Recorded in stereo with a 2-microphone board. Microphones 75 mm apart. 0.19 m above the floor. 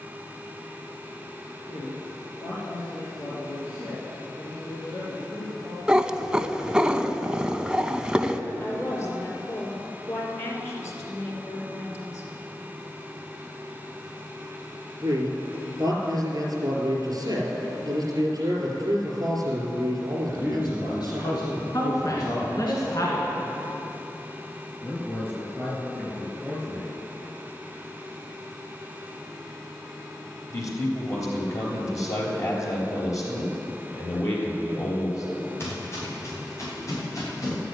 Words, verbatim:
Hey, last Christmas was very sad. Did you enjoy the beautiful Christmas decorations? I was at home, quite anxious to make preparations. Agreed. Thought and guess what we to say. It is to be observed that truth or falsehood will always depends upon the source. Come on, Rachel, let us have it. When was the five hundred fourth day? These people must have come and decided Advent fell asleep and awakened the old saints.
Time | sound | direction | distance
1.7 | a man speaking | 45° left (ahead or behind) | 4 m
5.9 | a cat meowing | 10° right (ahead or behind) | 0.6 m
8.6 | a woman speaking | 35° left (ahead or behind) | 3 m
15.0 | a man speaking | 55° right (ahead or behind) | 4 m
20.3 | a man speaking | 55° left (ahead or behind) | 5.5 m
21.7 | a woman speaking | 50° left (ahead or behind) | 2.0 m
24.8 | a man speaking | 25° left (ahead or behind) | 3.5 m
30.5 | a man speaking | 45° left (ahead or behind) | 3.5 m
35.6 | footsteps | 35° left (ahead or behind) | 5.5 m